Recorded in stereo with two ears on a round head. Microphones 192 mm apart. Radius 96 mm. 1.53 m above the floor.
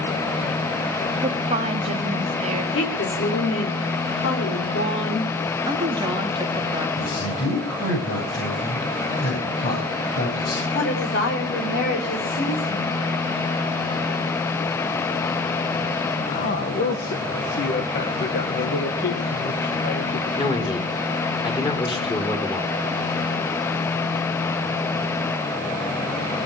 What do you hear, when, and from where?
1.2 s a woman speaking: 30° right (ahead or behind), 2.5 m
2.7 s a woman speaking: 65° left (ahead or behind), 5 m
5.7 s a woman speaking: 20° right (ahead or behind), 3 m
7.0 s a man speaking: 55° left (ahead or behind), 10 m
10.7 s a woman speaking: 60° left (ahead or behind), 5 m
16.3 s a man speaking: 50° left (ahead or behind), 1.8 m
20.4 s a man speaking: 25° left (ahead or behind), 4.5 m